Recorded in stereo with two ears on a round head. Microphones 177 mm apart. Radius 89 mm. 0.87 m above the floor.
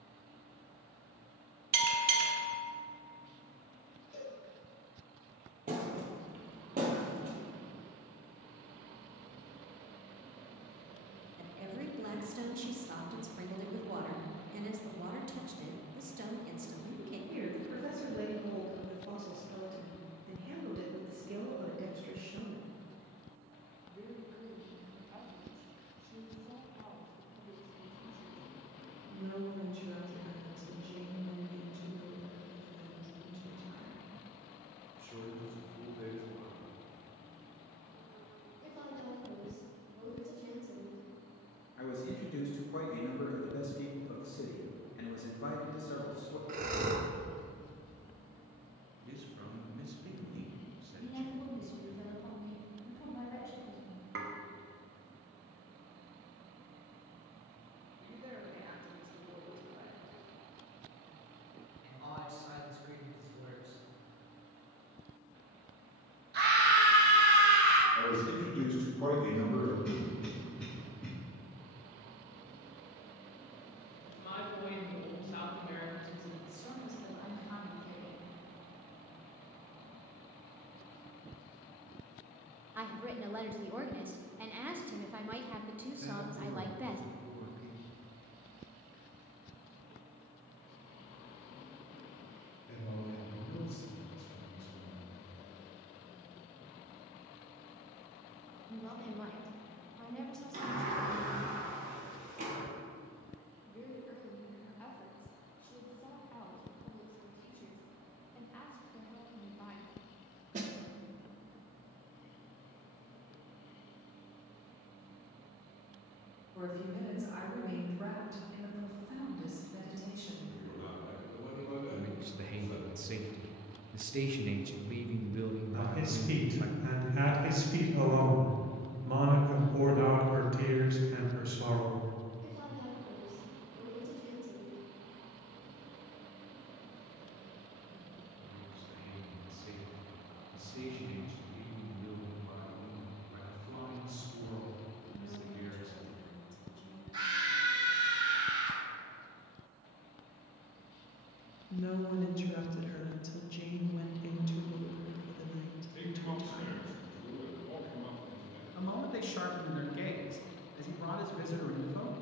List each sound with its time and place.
1.7 s a bell: 50° right (ahead or behind), 0.7 m
4.1 s a cowbell: 40° left (ahead or behind), 2 m
5.7 s a thud: 45° right (ahead or behind), 1.2 m
11.4 s a woman speaking: 45° right (ahead or behind), 0.8 m
17.3 s a woman speaking: 45° right (ahead or behind), 0.7 m
23.9 s a woman speaking: 15° right (ahead or behind), 0.8 m
29.1 s a woman speaking: 65° right (ahead or behind), 1.9 m
34.9 s a man speaking: 10° right (ahead or behind), 1.1 m
38.6 s a woman speaking: 20° right (ahead or behind), 2 m
41.8 s a man speaking: 60° left (ahead or behind), 0.7 m
46.5 s breathing: 40° right (ahead or behind), 0.5 m
49.0 s a man speaking: 55° right (ahead or behind), 0.9 m
51.0 s a woman speaking: 20° left (ahead or behind), 1.6 m
54.1 s dishes clattering: 55° right (ahead or behind), 0.7 m
58.0 s a woman speaking: 25° right (ahead or behind), 0.9 m
61.8 s a man speaking: 55° right (ahead or behind), 1.6 m
66.3 s a scream: 50° right (ahead or behind), 1.2 m
68.0 s a man speaking: 5° left (ahead or behind), 1.9 m
69.8 s a cough: 5° left (ahead or behind), 0.8 m
74.1 s a woman speaking: 45° left (ahead or behind), 1.3 m
76.5 s a woman speaking: 15° left (ahead or behind), 2 m
82.8 s a woman speaking: 10° right (ahead or behind), 0.5 m
86.0 s a man speaking: 50° right (ahead or behind), 0.5 m
92.7 s a man speaking: 55° left (ahead or behind), 1.9 m
98.7 s a woman speaking: 5° left (ahead or behind), 0.7 m
100.5 s a sliding door: 40° right (ahead or behind), 1.4 m
103.7 s a woman speaking: 10° left (ahead or behind), 0.8 m
110.5 s a snare drum: 40° right (ahead or behind), 0.6 m
116.5 s a woman speaking: 15° right (ahead or behind), 2 m
120.5 s a man speaking: 55° left (ahead or behind), 1.7 m
121.9 s a man speaking: 45° right (ahead or behind), 0.6 m
125.7 s a man speaking: 50° right (ahead or behind), 1.0 m
132.4 s a woman speaking: 40° right (ahead or behind), 1.6 m
138.4 s a man speaking: 80° right, 1.9 m
145.1 s a woman speaking: 60° left (ahead or behind), 1.1 m
147.1 s a scream: 20° right (ahead or behind), 1.3 m
151.7 s a woman speaking: 45° left (ahead or behind), 0.6 m
155.9 s a man speaking: 30° left (ahead or behind), 1.3 m
158.8 s a man speaking: 65° left (ahead or behind), 0.8 m